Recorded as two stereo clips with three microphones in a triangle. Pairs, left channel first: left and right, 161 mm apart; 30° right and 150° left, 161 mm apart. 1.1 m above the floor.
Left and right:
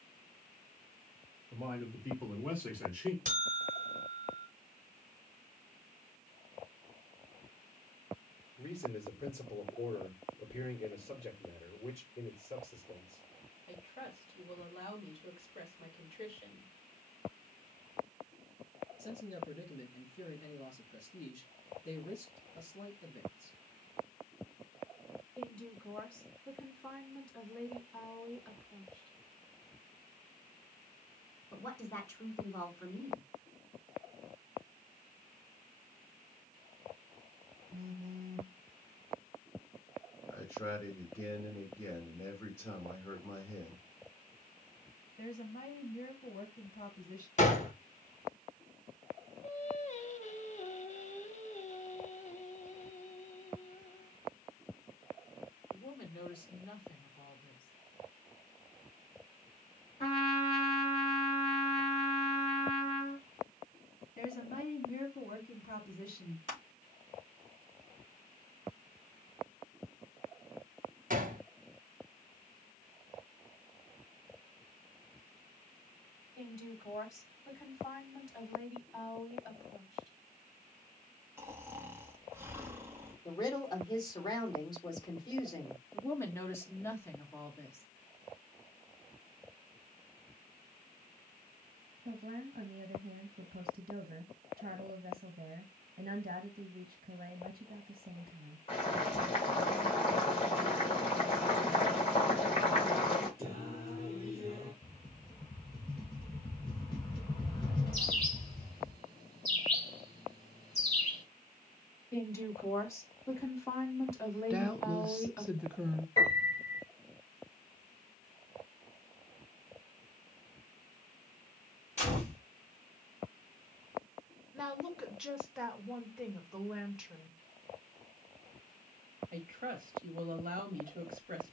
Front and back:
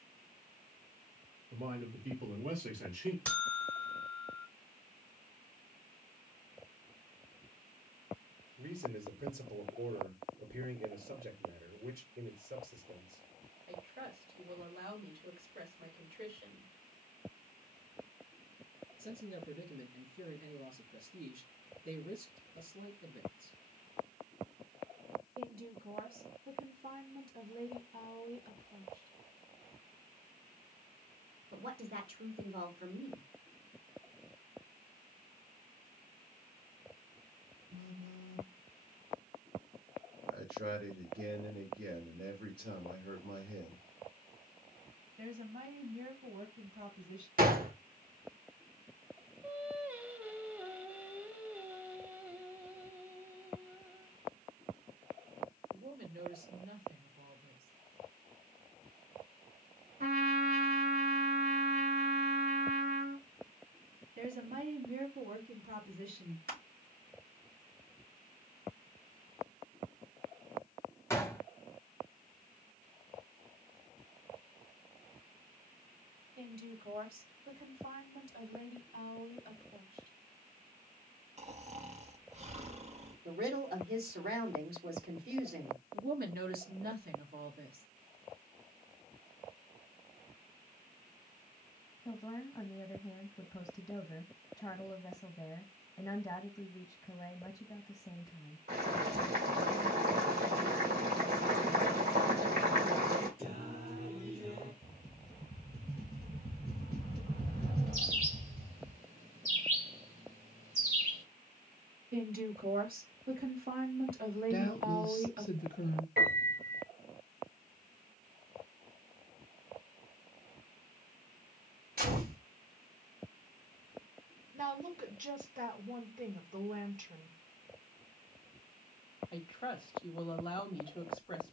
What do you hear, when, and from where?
1.5 s a man speaking: straight behind, 1.3 m; by 3.1 s 160° left, 2.0 m
3.2 s a buzzer: 110° right, 1.3 m
8.6 s a man speaking: 135° left, 4.5 m
13.7 s a woman speaking: 140° left, 2 m
19.0 s a man speaking: 125° left, 2 m
25.4 s a woman speaking: 175° left, 2 m
31.5 s a woman speaking: 160° left, 3 m
37.7 s a phone buzzing: 155° left, 1.3 m
40.3 s a man speaking: 160° left, 3 m
45.2 s a woman speaking: 120° left, 1.6 m
47.4 s a gunshot: 130° left, 1.0 m
49.4 s singing: 75° left, 0.8 m
55.7 s a woman speaking: 145° left, 4.5 m
60.0 s a trumpet: 140° left, 2.5 m
64.2 s a woman speaking: 125° left, 1.9 m
66.5 s crushing: 135° left, 4.5 m
71.1 s a gunshot: 100° right, 0.9 m
76.4 s a woman speaking: 160° left, 2.5 m
81.4 s snoring: 165° right, 0.8 m
83.2 s a woman speaking: 155° left, 2.5 m
85.9 s a woman speaking: 165° left, 1.4 m
92.0 s a woman speaking: 100° right, 1.4 m
98.7 s boiling: 145° left, 2 m
103.4 s singing: 135° left, 3 m
104.8 s a rattle: 145° left, 2.5 m
107.9 s a bird: 125° left, 1.7 m
112.1 s a woman speaking: 160° left, 1.4 m
114.5 s a woman speaking: 5° right, 1.0 m
116.2 s a piano: 155° left, 4 m
122.0 s a gunshot: 135° left, 4.5 m
124.5 s a woman speaking: 175° right, 1.3 m
129.3 s a woman speaking: 85° right, 1.2 m